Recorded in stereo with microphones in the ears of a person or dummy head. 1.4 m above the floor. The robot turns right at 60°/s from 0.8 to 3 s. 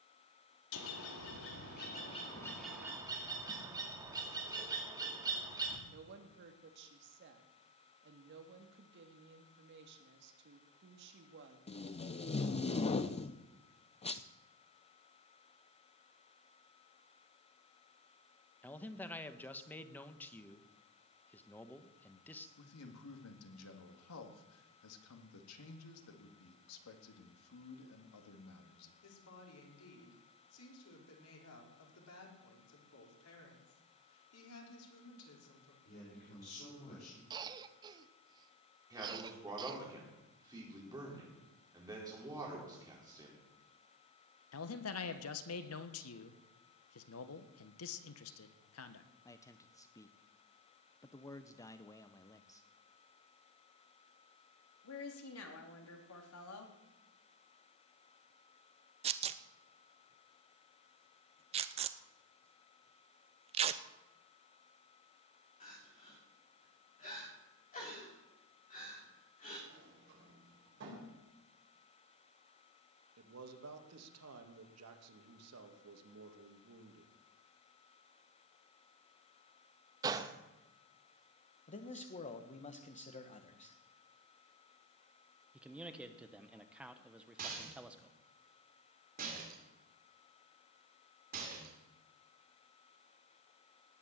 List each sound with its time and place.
0.7 s a bird: 65° left, 2.5 m; by 5.8 s 160° right, 2.5 m
5.9 s a woman speaking: 55° right (ahead or behind), 1.8 m
11.7 s tape being pulled: 35° left (ahead or behind), 0.5 m
18.6 s a man speaking: 10° left (ahead or behind), 1.1 m
22.6 s a man speaking: 85° left, 1.9 m
29.0 s a woman speaking: 80° left, 4 m
35.9 s a man speaking: 50° left (ahead or behind), 6 m
37.3 s a cough: 25° right (ahead or behind), 1.2 m
38.9 s a man speaking: 15° right (ahead or behind), 4.5 m
44.5 s a man speaking: 75° left (ahead or behind), 1.2 m
49.2 s a man speaking: 20° left (ahead or behind), 0.8 m
54.8 s a woman speaking: 85° left, 2.5 m
59.0 s tearing paper: 30° right (ahead or behind), 0.6 m
65.6 s crying: 45° left (ahead or behind), 3.5 m
69.7 s a sliding door: 60° right (ahead or behind), 6.5 m
73.2 s a man speaking: 80° right, 2 m
80.0 s a gunshot: 20° right (ahead or behind), 1.1 m
81.7 s a man speaking: 40° left (ahead or behind), 1.3 m
85.5 s a man speaking: 5° right (ahead or behind), 0.9 m
87.4 s a rattle: 45° right (ahead or behind), 3 m